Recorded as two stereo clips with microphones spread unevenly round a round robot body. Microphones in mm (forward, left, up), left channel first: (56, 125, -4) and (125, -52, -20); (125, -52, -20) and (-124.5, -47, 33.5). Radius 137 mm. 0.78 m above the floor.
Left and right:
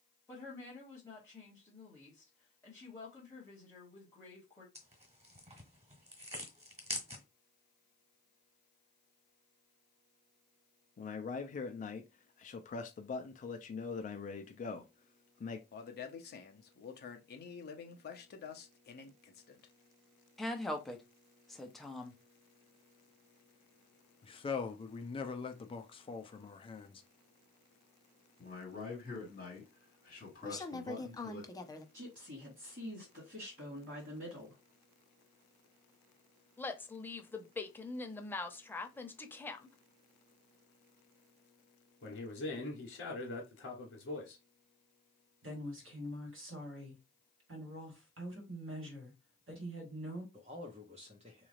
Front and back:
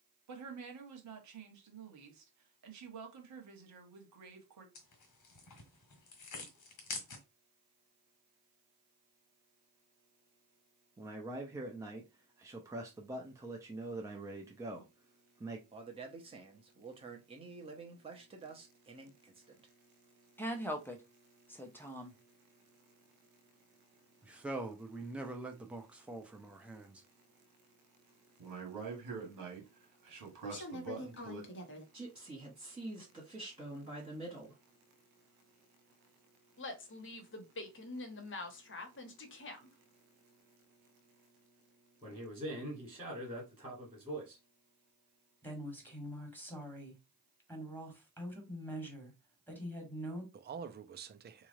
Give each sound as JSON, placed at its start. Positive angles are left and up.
{"t": 0.3, "sound": "a woman speaking", "azimuth_deg": -165, "distance_m": 1.4}
{"t": 4.8, "sound": "tearing paper", "azimuth_deg": -10, "distance_m": 1.5}
{"t": 11.0, "sound": "a man speaking", "azimuth_deg": 90, "distance_m": 0.5}
{"t": 15.7, "sound": "a man speaking", "azimuth_deg": 105, "distance_m": 0.7}
{"t": 20.4, "sound": "a woman speaking", "azimuth_deg": 10, "distance_m": 0.6}
{"t": 24.2, "sound": "a man speaking", "azimuth_deg": 75, "distance_m": 0.5}
{"t": 28.4, "sound": "a man speaking", "azimuth_deg": 175, "distance_m": 1.9}
{"t": 30.4, "sound": "a woman speaking", "azimuth_deg": 40, "distance_m": 0.9}
{"t": 31.9, "sound": "a woman speaking", "azimuth_deg": -105, "distance_m": 1.5}
{"t": 36.6, "sound": "a woman speaking", "azimuth_deg": 30, "distance_m": 0.8}
{"t": 42.0, "sound": "a man speaking", "azimuth_deg": 100, "distance_m": 1.6}
{"t": 45.4, "sound": "a woman speaking", "azimuth_deg": -80, "distance_m": 1.7}
{"t": 50.3, "sound": "a man speaking", "azimuth_deg": -125, "distance_m": 0.6}